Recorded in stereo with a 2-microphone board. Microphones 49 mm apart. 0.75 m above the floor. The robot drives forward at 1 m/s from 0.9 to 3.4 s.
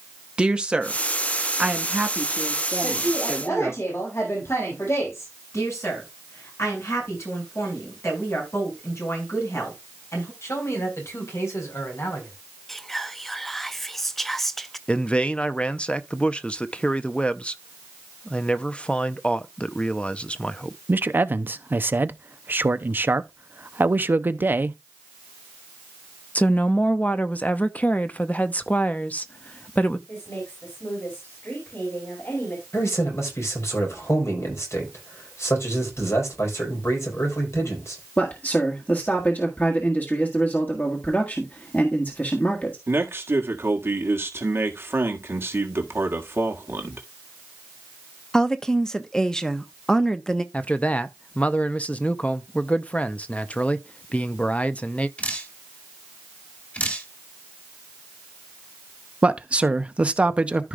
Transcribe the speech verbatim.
Dear Sir, I am happy to inform you that we at the table had been planning for days. Dear Sir, I am happy to inform you that we are both enjoying good health and show me that the two cases are analogous. You know your life is just... In vain I ransack the bushes that carry the webs. I never find aught that realizes my hope. Mister Evans, I said, short and sharp, I wish you a good day. So no more water was ever carried for the head squires, but it was... This makes the smoothest street paving of any... Harry said it must be some sort of homing instinct, such as is possessed by certain breeds of earthly pigeons. But, sir, the stoppage of private industry is the result of overproduction and insufficient markets. Next difficulty is to make Frank conceive the part of Falkland. All the kings of Asia honored the... After that, Mother and Missus Newcomb were good friends, naturally, being brides and... Na But, sir, the stoppage of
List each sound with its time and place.
0.4 s a woman speaking: 20° right (ahead or behind), 1.0 m; by 3.8 s 10° right (ahead or behind), 2 m
2.8 s a woman speaking: 65° left (ahead or behind), 5.5 m; by 5.3 s 70° left (ahead or behind), 5 m
5.5 s a woman speaking: 85° left, 5.5 m
10.4 s a man speaking: 75° left (ahead or behind), 4 m
12.7 s whispering: 5° left (ahead or behind), 0.6 m
14.9 s a man speaking: 20° left (ahead or behind), 0.6 m
20.9 s a man speaking: 40° right (ahead or behind), 0.6 m
26.4 s a woman speaking: 35° left (ahead or behind), 0.7 m
30.1 s a woman speaking: 65° left (ahead or behind), 4.5 m
32.7 s a man speaking: 75° left (ahead or behind), 4 m
38.2 s a man speaking: 35° left (ahead or behind), 1.6 m
42.9 s a man speaking: 55° right (ahead or behind), 1.6 m
48.3 s a woman speaking: 10° left (ahead or behind), 0.8 m
50.5 s a man speaking: 30° left (ahead or behind), 0.6 m
55.2 s dripping: 30° left (ahead or behind), 2 m
59.2 s a man speaking: 25° right (ahead or behind), 0.7 m